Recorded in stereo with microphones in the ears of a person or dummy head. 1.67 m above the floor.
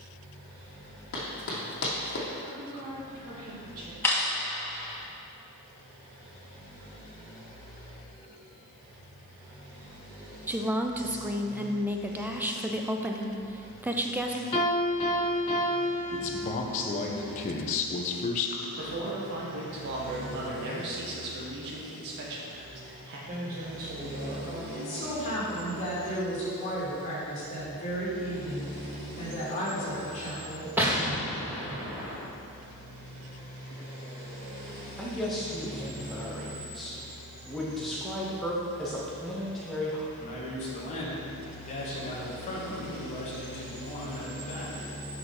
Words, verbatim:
She longed to scream and make a dash for the opening that she guessed its box-like case was first. Before the findings of Albert Mother never ceases for legion inspection. It so happened that there was a choir practice that very evening, and that I was at the chapel. I guess you and Varians would describe Earth as a planetary hub. When I use the land, gas allowed the front, the rest of one at the back.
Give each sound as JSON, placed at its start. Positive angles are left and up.
{"t": 1.1, "sound": "running footsteps", "side_deg": 45, "distance_m": 3.0}
{"t": 2.4, "sound": "a woman speaking", "side_deg": -45, "distance_m": 2.0}
{"t": 4.0, "sound": "a camera shutter", "side_deg": 10, "distance_m": 1.9}
{"t": 10.5, "sound": "a woman speaking", "side_deg": -10, "distance_m": 0.6}
{"t": 14.5, "sound": "a piano", "side_deg": 25, "distance_m": 2.5}
{"t": 16.1, "sound": "a man speaking", "side_deg": 40, "distance_m": 0.9}
{"t": 18.8, "sound": "a man speaking", "side_deg": -60, "distance_m": 1.3}
{"t": 23.3, "sound": "a man speaking", "side_deg": -45, "distance_m": 3.0}
{"t": 24.7, "sound": "a woman speaking", "side_deg": 40, "distance_m": 2.5}
{"t": 30.8, "sound": "an explosion", "side_deg": -10, "distance_m": 2.5}
{"t": 35.0, "sound": "a man speaking", "side_deg": 0, "distance_m": 0.9}
{"t": 40.2, "sound": "a man speaking", "side_deg": 35, "distance_m": 1.8}